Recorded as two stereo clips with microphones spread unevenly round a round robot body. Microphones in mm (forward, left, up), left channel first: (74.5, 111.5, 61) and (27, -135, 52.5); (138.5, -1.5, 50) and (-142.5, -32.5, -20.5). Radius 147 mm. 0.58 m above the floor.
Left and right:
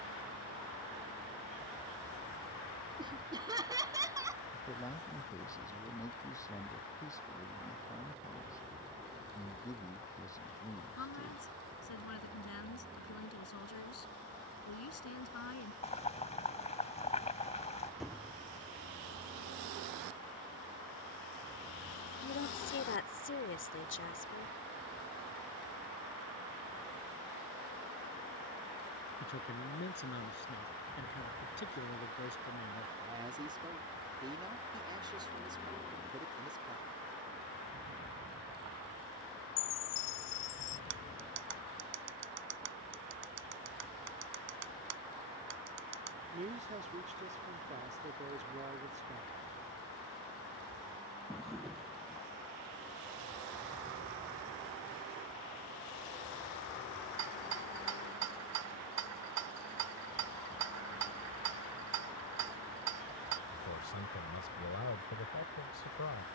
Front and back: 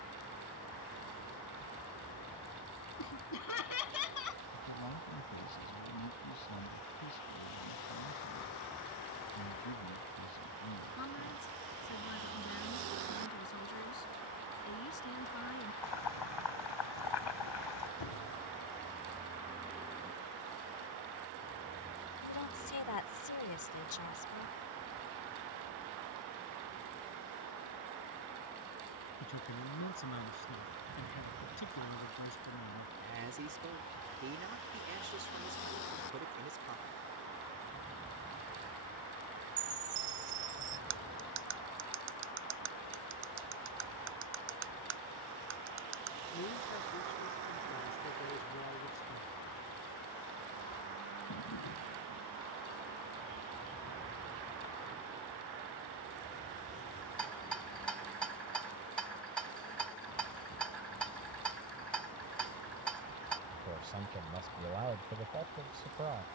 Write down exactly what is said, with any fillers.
The life increases will make you slumber peacefully in a calm place and give you peace of mind. Comrades, said one of the condemned, turning to the soldiers, will you stand high and... You don't say that seriously, Jasper. He took an immense amount of snuff and had a particularly graceful manner. As he spoke, he knocked the ashes from his pipe and put it in his pocket. News has reached us from France that there is war with Spain. Of course, something must be allowed for the effect of surprise.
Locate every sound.
3.0 s laughter: 30° right; by 4.4 s 20° right
4.5 s a man speaking: straight ahead
10.9 s a woman speaking: 55° left
15.8 s boiling: 15° left
18.0 s a squeak: 10° right
22.2 s a woman speaking: 40° left
29.2 s a man speaking: 30° left
33.0 s a man speaking: 170° right
39.6 s a chime: 110° left
40.9 s cutlery clinking: 125° right
46.3 s a man speaking: 40° right
51.3 s a drawer: 10° right
57.0 s a rattle: 80° right
63.5 s a man speaking: 115° left